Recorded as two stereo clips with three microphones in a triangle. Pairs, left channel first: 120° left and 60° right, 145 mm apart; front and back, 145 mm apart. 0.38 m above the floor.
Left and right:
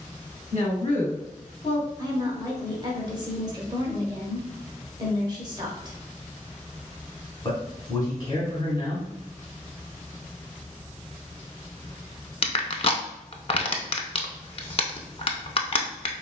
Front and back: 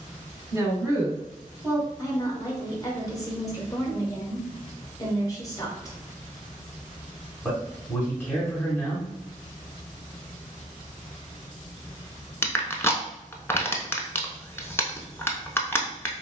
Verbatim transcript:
Now, Ruth... Well, I am not likely ever to see Mister Thornton again. And there she stopped. But would he care for her now?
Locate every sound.
0.5 s a woman speaking: 115° left, 1.3 m
2.0 s a woman speaking: 40° right, 1.1 m
7.4 s a man speaking: 75° left, 1.1 m
12.4 s crushing: 70° left, 0.6 m